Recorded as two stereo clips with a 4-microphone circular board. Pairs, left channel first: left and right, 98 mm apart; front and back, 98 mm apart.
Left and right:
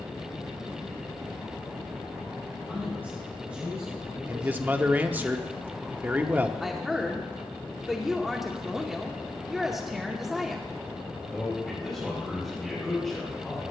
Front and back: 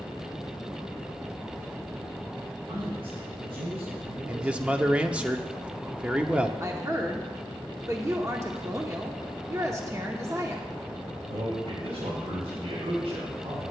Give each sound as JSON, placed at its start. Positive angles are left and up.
{"t": 2.7, "sound": "a man speaking", "azimuth_deg": -160, "distance_m": 5.0}
{"t": 4.3, "sound": "a man speaking", "azimuth_deg": -125, "distance_m": 0.7}
{"t": 6.6, "sound": "a woman speaking", "azimuth_deg": -175, "distance_m": 0.9}
{"t": 11.3, "sound": "a man speaking", "azimuth_deg": 175, "distance_m": 5.0}